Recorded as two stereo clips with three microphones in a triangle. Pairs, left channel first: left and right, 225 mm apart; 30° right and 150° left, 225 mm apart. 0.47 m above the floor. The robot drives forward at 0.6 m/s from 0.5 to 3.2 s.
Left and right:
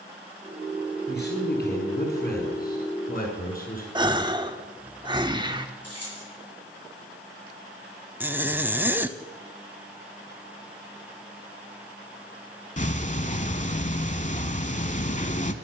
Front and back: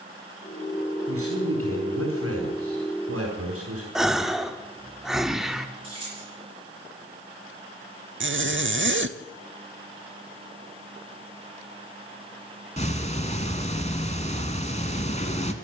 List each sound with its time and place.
1.1 s a man speaking: 130° left, 4 m; by 3.9 s 140° left, 5 m
4.0 s a gasp: 125° right, 0.8 m
5.8 s keys jangling: 85° left, 7.5 m
8.2 s a zipper: 170° right, 0.5 m
12.8 s ticking: 30° left, 0.9 m